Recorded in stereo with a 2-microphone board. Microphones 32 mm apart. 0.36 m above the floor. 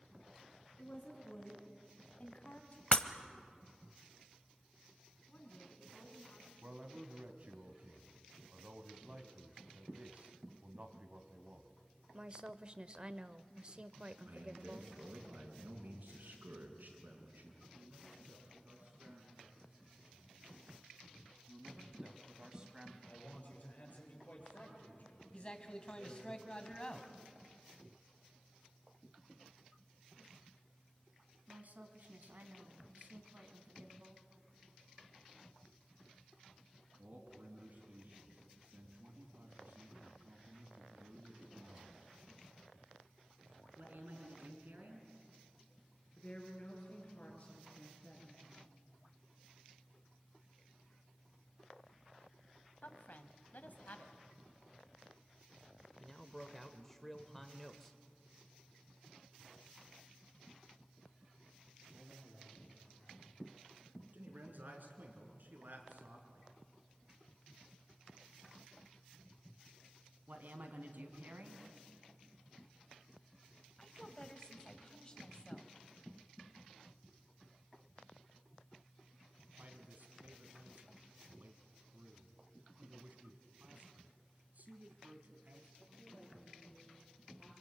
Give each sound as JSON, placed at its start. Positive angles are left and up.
{"t": 0.8, "sound": "a woman speaking", "side_deg": 45, "distance_m": 5.5}
{"t": 2.9, "sound": "breaking glass", "side_deg": 35, "distance_m": 0.9}
{"t": 5.3, "sound": "a woman speaking", "side_deg": 45, "distance_m": 4.0}
{"t": 6.6, "sound": "a man speaking", "side_deg": -45, "distance_m": 2.0}
{"t": 12.1, "sound": "a woman speaking", "side_deg": -35, "distance_m": 0.9}
{"t": 14.2, "sound": "a man speaking", "side_deg": -70, "distance_m": 4.5}
{"t": 17.7, "sound": "a man speaking", "side_deg": -60, "distance_m": 4.0}
{"t": 21.5, "sound": "a man speaking", "side_deg": -25, "distance_m": 3.0}
{"t": 23.1, "sound": "a man speaking", "side_deg": 55, "distance_m": 7.5}
{"t": 25.3, "sound": "a man speaking", "side_deg": 30, "distance_m": 2.0}
{"t": 31.5, "sound": "a woman speaking", "side_deg": -60, "distance_m": 2.5}
{"t": 37.0, "sound": "a man speaking", "side_deg": -60, "distance_m": 4.5}
{"t": 43.8, "sound": "a woman speaking", "side_deg": -75, "distance_m": 7.5}
{"t": 46.2, "sound": "a woman speaking", "side_deg": 45, "distance_m": 7.0}
{"t": 52.8, "sound": "a woman speaking", "side_deg": 65, "distance_m": 1.9}
{"t": 56.0, "sound": "a man speaking", "side_deg": 10, "distance_m": 1.0}
{"t": 61.9, "sound": "a man speaking", "side_deg": 35, "distance_m": 9.5}
{"t": 64.1, "sound": "a man speaking", "side_deg": -75, "distance_m": 4.5}
{"t": 70.3, "sound": "a woman speaking", "side_deg": -70, "distance_m": 3.0}
{"t": 73.8, "sound": "a woman speaking", "side_deg": 30, "distance_m": 2.0}
{"t": 79.6, "sound": "a man speaking", "side_deg": -65, "distance_m": 2.5}
{"t": 85.8, "sound": "a woman speaking", "side_deg": 40, "distance_m": 10.0}